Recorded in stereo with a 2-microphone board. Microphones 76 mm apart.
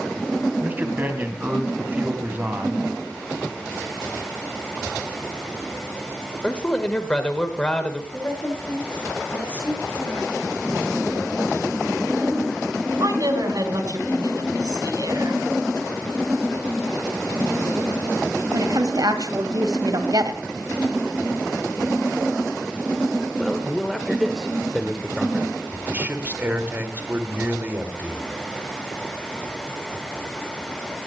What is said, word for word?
Mister Benyon urged the fielders on. Ursula and her brother were proud of the... I never had much to do with this. When it comes to actual use, we don't get it. Well, we'll after this, said Mister Crocker. The ship's air tanks were nearly empty.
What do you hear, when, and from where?
0.6 s a man speaking: 25° right (ahead or behind), 3 m
6.4 s a man speaking: 15° left (ahead or behind), 1.6 m
8.1 s a woman speaking: 25° left (ahead or behind), 8.5 m
13.0 s a woman speaking: 55° right (ahead or behind), 4.5 m
18.5 s a woman speaking: 60° right (ahead or behind), 2 m
23.4 s a man speaking: centre (ahead or behind), 1.2 m
25.7 s a man speaking: 25° right (ahead or behind), 1.9 m